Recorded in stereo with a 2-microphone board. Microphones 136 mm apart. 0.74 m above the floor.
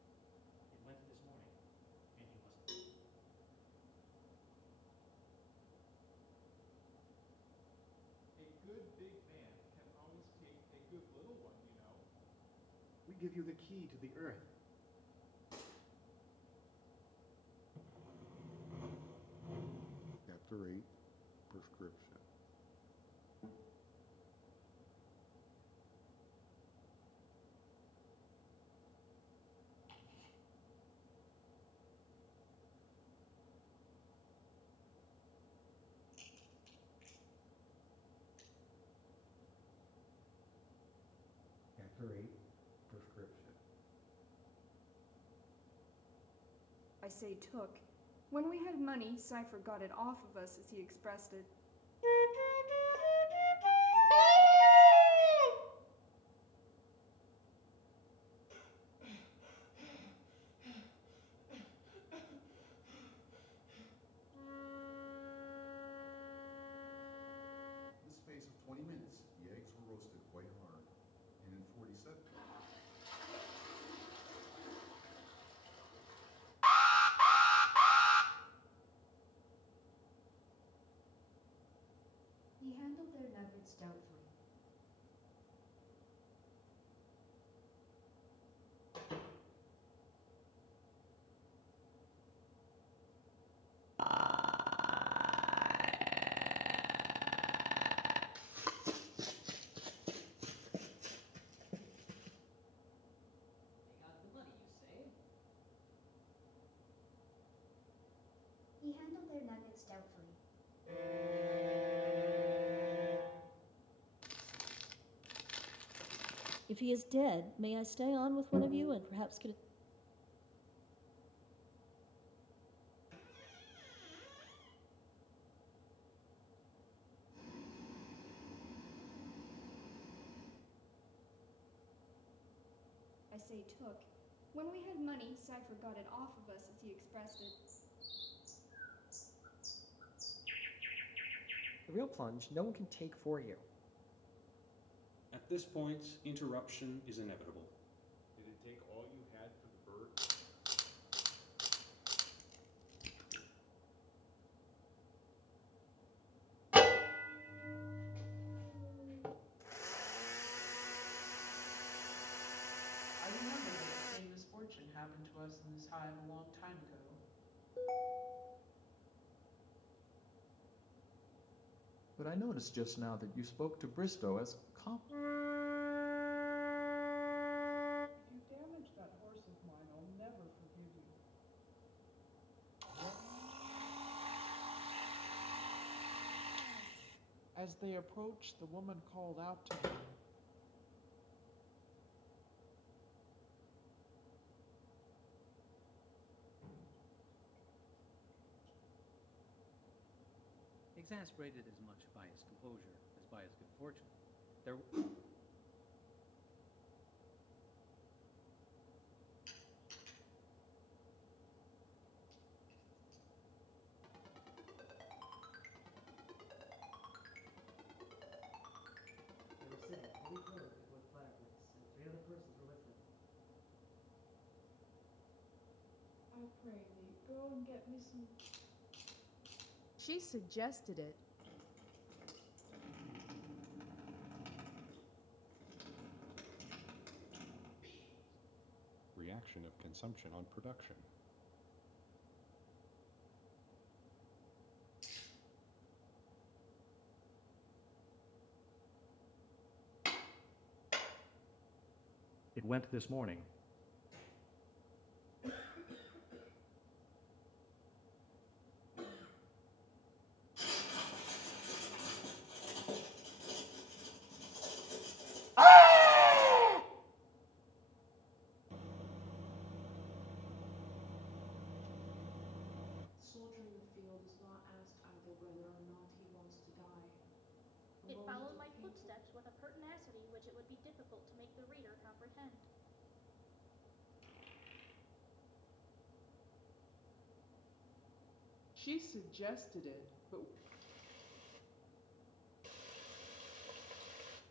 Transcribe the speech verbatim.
It went this morning, and he wasn't. A good big man can always take a good little one, you know. We give you the key to the earth. Chapter eight, prescription. Chapter eight, prescription. I say took. When we had money, Cypher got it off of us, as he expressed it. In the space of twenty minutes, the eggs were roasted quite hard, and in forty-seven... He handled their nuggets doubtfully. They got the money, you say? He handled their nuggets doubtfully. If he is dead, may I stay on with one of you and perhaps get a... I say took. When we had money, Cypher got it off of us, as he expressed it. The real plunge no one can take for you. At this point, interruption is inevitable. Did it take all you had for the bird? I remember that the same misfortune happened to us in this hive a long time ago. But I noticed just now that you spoke to Bristow as comp... If you damage that horse of mine, I'll never forgive you. As they approached, the woman called out to him. Exasperated as much by his composure as by his good fortune, there... They were sitting fully clothed before the fireplace, and three other persons were with them. I pray thee, go and get me some... She suggested it. Reaction of consumption on production. It went this morning. Soldier in the field is not asked either whether or not he wants to die. It followed my footsteps with a pertinacity which it would be difficult to make the reader comprehend. She suggested it, but...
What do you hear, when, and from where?
0.7 s a man speaking: 75° left (ahead or behind), 7 m; by 2.6 s 65° left (ahead or behind), 8 m
2.7 s a cowbell: 30° left (ahead or behind), 3.5 m
8.4 s a woman speaking: 10° right (ahead or behind), 4.5 m
13.1 s a man speaking: 10° right (ahead or behind), 1.4 m
15.5 s a gunshot: 30° left (ahead or behind), 6 m
17.8 s sawing: 15° right (ahead or behind), 1.6 m
20.3 s a man speaking: 35° left (ahead or behind), 0.6 m
23.4 s a guitar: 40° left (ahead or behind), 3 m
29.9 s ticking: 90° left, 7.5 m
36.1 s a crack: 5° left (ahead or behind), 7.5 m
41.8 s a man speaking: 5° right (ahead or behind), 3 m
47.0 s a woman speaking: 15° right (ahead or behind), 1.3 m
52.0 s a flute: 60° left (ahead or behind), 0.7 m
54.1 s a scream: 70° right (ahead or behind), 1.5 m
58.5 s breathing: 70° left (ahead or behind), 3 m
64.3 s a flute: 45° left (ahead or behind), 0.5 m
68.0 s a man speaking: 20° left (ahead or behind), 3.5 m
72.3 s a toilet flushing: 40° left (ahead or behind), 1.9 m
76.6 s an alarm: 10° left (ahead or behind), 2 m
82.6 s a woman speaking: 25° left (ahead or behind), 4 m
88.9 s a door slam: 35° left (ahead or behind), 5 m
94.0 s a rattle: 70° right (ahead or behind), 0.9 m
98.3 s running footsteps: 10° right (ahead or behind), 2.0 m; by 102.4 s 75° right (ahead or behind), 3 m
103.8 s a man speaking: 85° left, 9 m
108.8 s a woman speaking: 25° left (ahead or behind), 4.5 m
110.9 s a violin: 60° right (ahead or behind), 3.5 m
114.2 s crumpling: 10° left (ahead or behind), 0.8 m
116.7 s a woman speaking: 45° right (ahead or behind), 0.6 m
118.5 s a guitar: 65° left (ahead or behind), 8.5 m
123.1 s a squeak: 20° left (ahead or behind), 2.5 m
127.3 s boiling: 30° left (ahead or behind), 4 m
133.3 s a woman speaking: 55° right (ahead or behind), 1.9 m
137.3 s a bird: 45° left (ahead or behind), 1.4 m
141.9 s a man speaking: 20° left (ahead or behind), 0.8 m
145.3 s a man speaking: 55° left (ahead or behind), 1.6 m
148.4 s a man speaking: 45° left (ahead or behind), 2.5 m
150.2 s a camera shutter: 35° right (ahead or behind), 0.9 m
152.3 s a crack: 70° left (ahead or behind), 1.1 m
156.7 s a bell: 10° right (ahead or behind), 1.0 m
159.6 s a blender: 20° left (ahead or behind), 0.6 m
163.2 s a woman speaking: 35° left (ahead or behind), 4.5 m
167.8 s a ringtone: 25° left (ahead or behind), 1.7 m
172.2 s a man speaking: 25° left (ahead or behind), 1.0 m
175.1 s a flute: 15° left (ahead or behind), 0.7 m
178.2 s a woman speaking: 50° right (ahead or behind), 3.5 m
182.8 s a blender: 45° right (ahead or behind), 0.7 m
187.6 s a woman speaking: 45° right (ahead or behind), 0.6 m
189.7 s a door slam: 25° left (ahead or behind), 1.6 m
196.6 s dripping: 90° left, 8.5 m
201.0 s a man speaking: 10° right (ahead or behind), 0.9 m
204.9 s a whoosh: 5° right (ahead or behind), 4 m
209.5 s crushing: 85° left, 9 m
214.0 s a ringtone: 5° right (ahead or behind), 4.5 m
219.6 s a man speaking: 10° left (ahead or behind), 6.5 m
226.3 s a woman speaking: 70° left (ahead or behind), 3.5 m
228.4 s a camera shutter: 55° left (ahead or behind), 3 m
230.0 s a woman speaking: 30° left (ahead or behind), 0.5 m
231.4 s dripping: 15° right (ahead or behind), 4 m
237.8 s whispering: 70° left (ahead or behind), 8.5 m
239.2 s a man speaking: 45° right (ahead or behind), 0.6 m
245.0 s crumpling: 70° left (ahead or behind), 6.5 m
250.1 s a clap: 75° left (ahead or behind), 3.5 m
252.6 s a man speaking: 15° left (ahead or behind), 0.5 m
254.1 s a gunshot: 30° left (ahead or behind), 7.5 m
255.4 s a cough: 65° left (ahead or behind), 5 m
260.6 s writing: 55° left (ahead or behind), 6 m
265.6 s a scream: 20° right (ahead or behind), 0.8 m
268.7 s a microwave: 55° right (ahead or behind), 0.7 m
273.2 s a woman speaking: 25° left (ahead or behind), 9.5 m
278.1 s a woman speaking: 25° right (ahead or behind), 1.8 m
284.2 s a dropped coin: 45° left (ahead or behind), 3 m
288.8 s a woman speaking: 40° left (ahead or behind), 1.2 m
290.6 s a running tap: 70° right (ahead or behind), 1.7 m